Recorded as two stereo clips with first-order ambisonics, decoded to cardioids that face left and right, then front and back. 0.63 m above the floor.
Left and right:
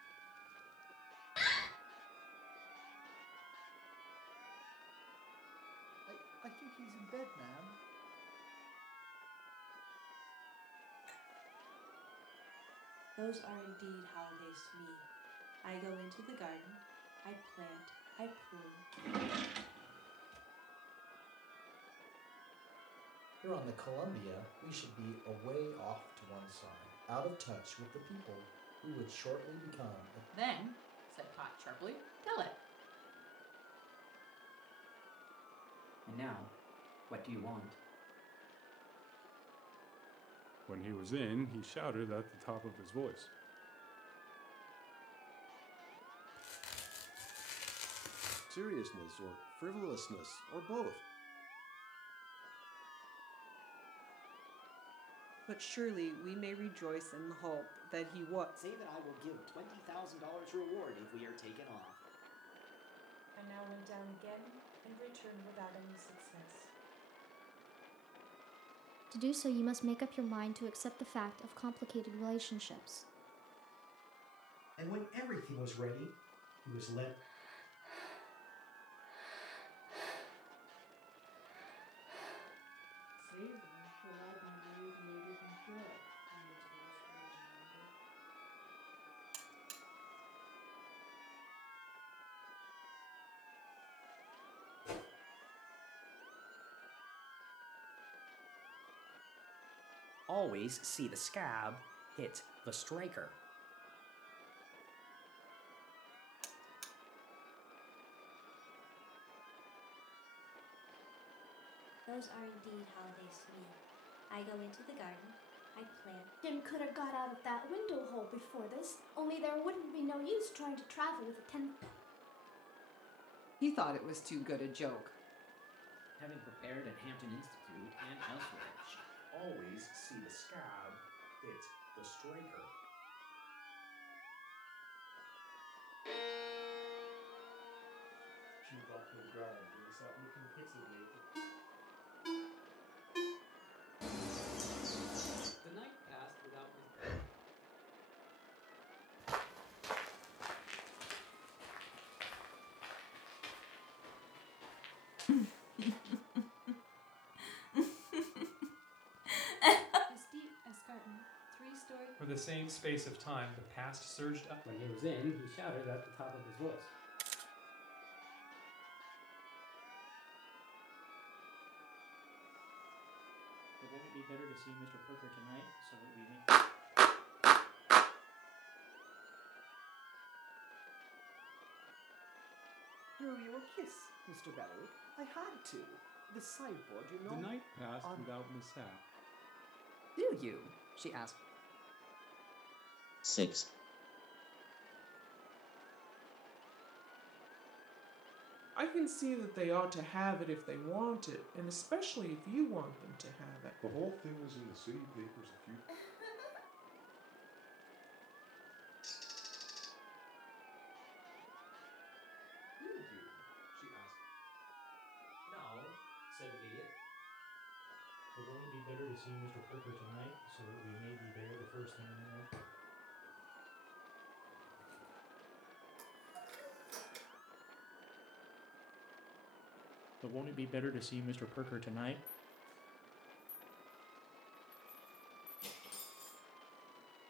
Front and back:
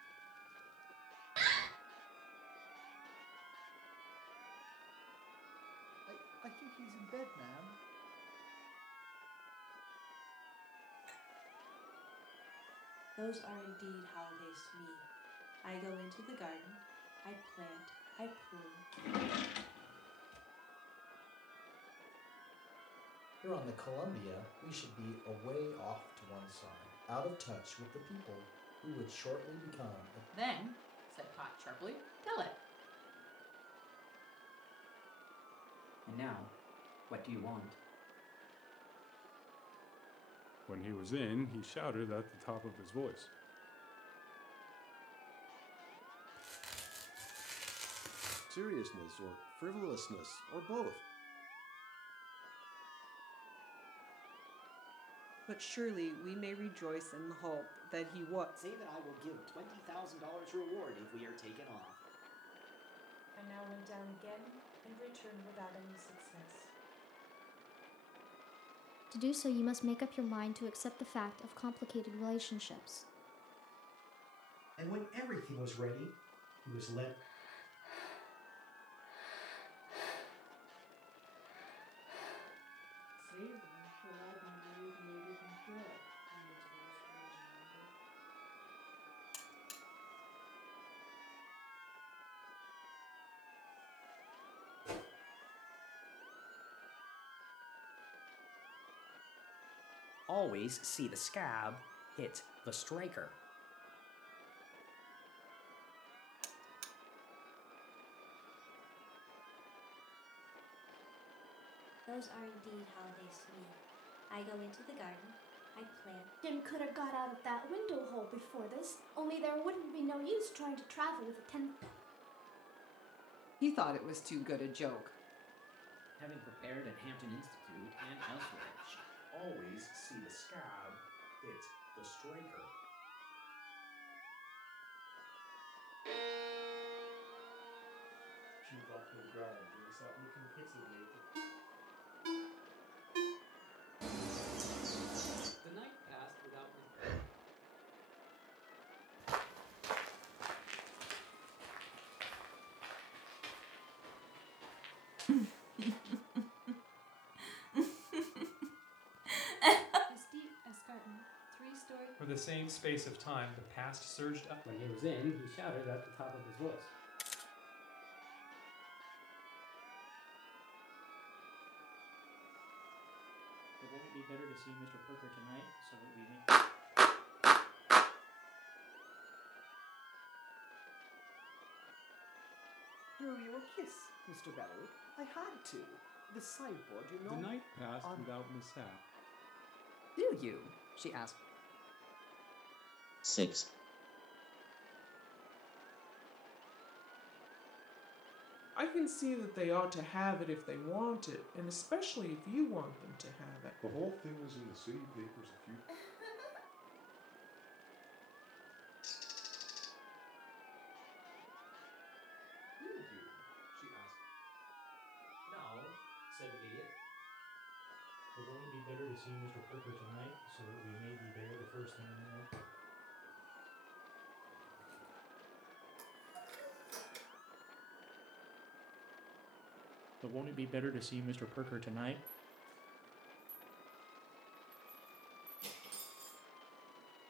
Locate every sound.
1.4 s a bird: 155° left, 1.2 m
6.1 s a man speaking: 150° right, 1.2 m
11.1 s a clink: 130° left, 6 m
13.2 s a woman speaking: 80° right, 2 m
18.9 s a drawer: 30° right, 1.1 m
23.4 s a man speaking: 65° right, 1.9 m
30.3 s a woman speaking: 105° right, 1.6 m
36.1 s a man speaking: 20° left, 1.6 m
40.7 s a man speaking: 50° right, 0.5 m
46.4 s a crack: 100° left, 1.3 m
48.5 s a man speaking: 145° right, 0.8 m
55.5 s a woman speaking: 120° right, 0.6 m
58.6 s a man speaking: 95° left, 1.5 m
63.4 s a woman speaking: 85° right, 2.5 m
69.1 s a woman speaking: 50° right, 0.6 m
74.8 s a man speaking: 95° left, 4.5 m
77.2 s breathing: 10° right, 1.4 m
83.2 s a woman speaking: 110° left, 6.5 m
89.3 s a buzzer: 60° right, 1.8 m
94.8 s a whoosh: 125° left, 6 m
100.3 s a man speaking: 40° right, 0.7 m
106.4 s a buzzer: 165° right, 0.7 m
112.1 s a woman speaking: 70° left, 1.7 m
116.4 s a woman speaking: 130° left, 1.7 m
121.8 s a drawer: 135° left, 5 m
123.6 s a woman speaking: 40° left, 0.9 m
126.2 s a man speaking: 120° left, 1.3 m
128.0 s laughter: 110° left, 5 m
129.3 s a man speaking: 95° right, 2.5 m
136.1 s a violin: 155° left, 1.6 m
138.6 s a man speaking: 95° left, 5.5 m
141.3 s a ringtone: 170° left, 1.6 m
144.0 s a bird: 140° left, 1.4 m
145.6 s a man speaking: 145° left, 2.0 m
146.9 s breathing: 165° left, 0.9 m
149.2 s footsteps: 155° right, 1.3 m; by 156.1 s 120° left, 5 m
155.3 s a giggle: 115° left, 1.0 m
160.1 s a woman speaking: 155° right, 1.5 m
162.2 s a man speaking: straight ahead, 1.9 m
164.7 s a man speaking: 45° left, 1.4 m
167.2 s a camera shutter: 75° right, 0.5 m
173.8 s a man speaking: 140° right, 1.4 m
176.5 s a clap: 115° right, 0.7 m
183.2 s a man speaking: 45° right, 0.9 m
187.2 s a man speaking: straight ahead, 0.6 m
190.2 s a man speaking: 15° right, 0.7 m
193.2 s a man speaking: 75° left, 0.5 m
198.8 s a woman speaking: 60° right, 1.0 m
203.8 s a man speaking: 105° right, 1.2 m
205.9 s a giggle: 75° left, 3 m
209.0 s a bird: 10° left, 2.0 m
212.8 s a man speaking: 100° left, 5.5 m
215.5 s a man speaking: straight behind, 3 m
218.3 s a man speaking: 125° left, 4.5 m
222.5 s a drawer: 125° left, 3 m
226.0 s a chime: 145° right, 1.5 m
230.2 s a man speaking: 130° left, 0.7 m
232.3 s a rattle: 115° left, 6.5 m
235.6 s cutlery clinking: 140° left, 4 m